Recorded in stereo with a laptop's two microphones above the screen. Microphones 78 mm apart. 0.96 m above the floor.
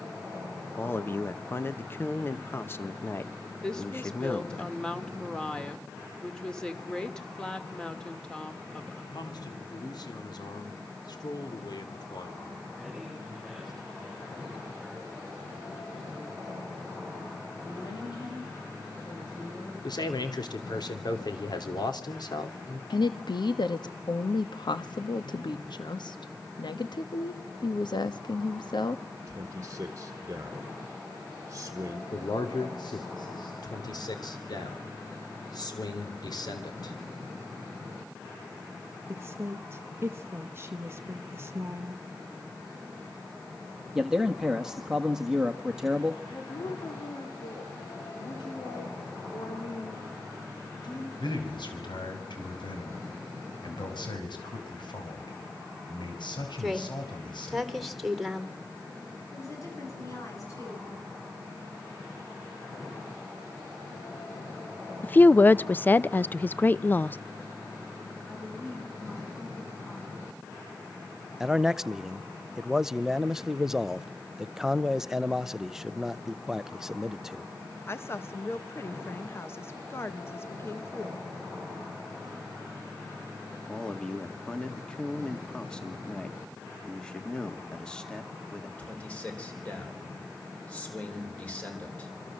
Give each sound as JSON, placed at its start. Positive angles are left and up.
{"t": 0.8, "sound": "a man speaking", "side_deg": 30, "distance_m": 0.8}
{"t": 3.6, "sound": "a woman speaking", "side_deg": 10, "distance_m": 3.0}
{"t": 9.1, "sound": "a man speaking", "side_deg": 65, "distance_m": 2.5}
{"t": 12.7, "sound": "a man speaking", "side_deg": 0, "distance_m": 7.5}
{"t": 17.6, "sound": "a woman speaking", "side_deg": 65, "distance_m": 5.5}
{"t": 19.8, "sound": "a man speaking", "side_deg": 65, "distance_m": 3.0}
{"t": 22.9, "sound": "a woman speaking", "side_deg": 75, "distance_m": 1.2}
{"t": 29.3, "sound": "a man speaking", "side_deg": -35, "distance_m": 1.3}
{"t": 32.1, "sound": "a man speaking", "side_deg": 70, "distance_m": 2.5}
{"t": 33.6, "sound": "a man speaking", "side_deg": 65, "distance_m": 3.5}
{"t": 39.1, "sound": "a woman speaking", "side_deg": -35, "distance_m": 0.8}
{"t": 43.9, "sound": "a man speaking", "side_deg": -10, "distance_m": 1.6}
{"t": 46.3, "sound": "a woman speaking", "side_deg": 75, "distance_m": 2.5}
{"t": 51.2, "sound": "a man speaking", "side_deg": 85, "distance_m": 5.5}
{"t": 56.6, "sound": "a woman speaking", "side_deg": 0, "distance_m": 3.5}
{"t": 59.3, "sound": "a woman speaking", "side_deg": 50, "distance_m": 9.0}
{"t": 65.0, "sound": "a woman speaking", "side_deg": 25, "distance_m": 0.6}
{"t": 68.3, "sound": "a woman speaking", "side_deg": 25, "distance_m": 9.0}
{"t": 71.4, "sound": "a man speaking", "side_deg": -5, "distance_m": 0.5}
{"t": 77.9, "sound": "a woman speaking", "side_deg": 35, "distance_m": 1.2}
{"t": 83.7, "sound": "a man speaking", "side_deg": 10, "distance_m": 2.0}
{"t": 88.8, "sound": "a man speaking", "side_deg": 20, "distance_m": 4.0}